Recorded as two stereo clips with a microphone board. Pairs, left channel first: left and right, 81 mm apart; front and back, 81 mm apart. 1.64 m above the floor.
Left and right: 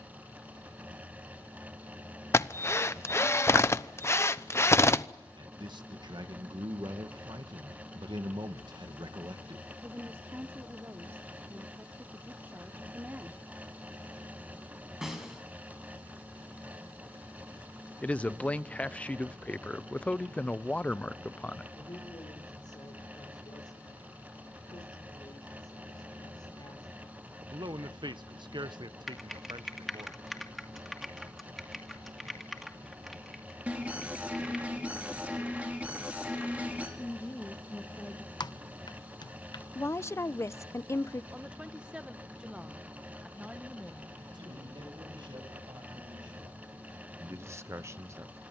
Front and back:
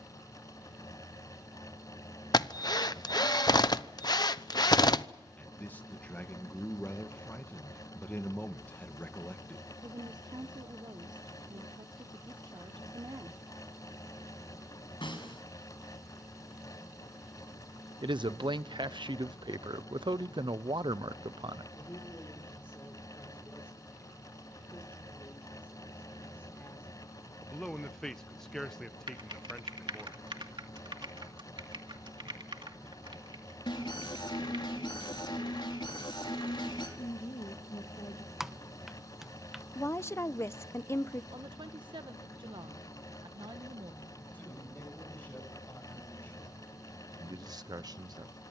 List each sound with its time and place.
2.3 s a drill: 35° left, 0.8 m
5.4 s a man speaking: 70° right, 1.5 m
9.7 s a woman speaking: 150° right, 0.9 m
15.0 s a snare drum: 5° right, 5.5 m
18.0 s a man speaking: 165° left, 0.7 m
21.8 s a woman speaking: 65° left, 4.5 m
27.4 s a man speaking: 85° right, 0.9 m
29.1 s typing on a keyboard: straight behind, 2.5 m
33.7 s an alarm: 20° right, 4.5 m
37.0 s a woman speaking: 20° left, 1.7 m
38.4 s typing on a keyboard: 95° left, 0.9 m
39.8 s a woman speaking: 45° left, 0.6 m
41.3 s a woman speaking: 165° right, 1.5 m
44.3 s a man speaking: 70° right, 8.5 m
47.2 s a man speaking: 145° right, 0.9 m